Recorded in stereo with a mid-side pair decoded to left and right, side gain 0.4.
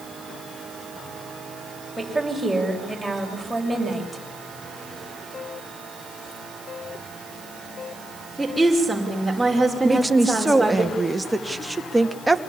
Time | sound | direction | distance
2.0 | a woman speaking | 5° right | 7.5 m
8.4 | a woman speaking | 5° right | 5.5 m
9.8 | a woman speaking | 10° right | 2 m